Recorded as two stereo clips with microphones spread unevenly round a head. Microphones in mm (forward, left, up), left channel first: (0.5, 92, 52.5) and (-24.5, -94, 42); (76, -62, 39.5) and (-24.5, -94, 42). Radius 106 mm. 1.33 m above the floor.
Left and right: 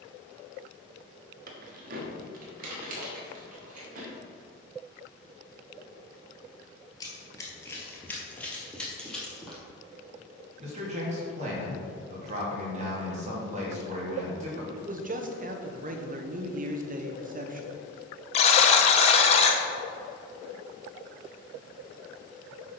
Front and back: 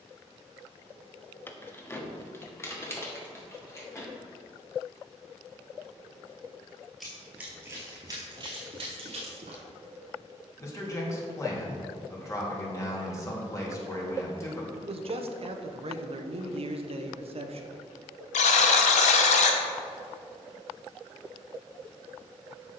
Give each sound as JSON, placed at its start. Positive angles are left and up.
{"t": 1.5, "sound": "keys jangling", "azimuth_deg": -55, "distance_m": 1.0}
{"t": 7.0, "sound": "running footsteps", "azimuth_deg": 110, "distance_m": 1.4}
{"t": 10.6, "sound": "a man speaking", "azimuth_deg": -45, "distance_m": 3.0}
{"t": 14.8, "sound": "a man speaking", "azimuth_deg": -140, "distance_m": 1.1}
{"t": 18.3, "sound": "a buzzer", "azimuth_deg": 20, "distance_m": 0.9}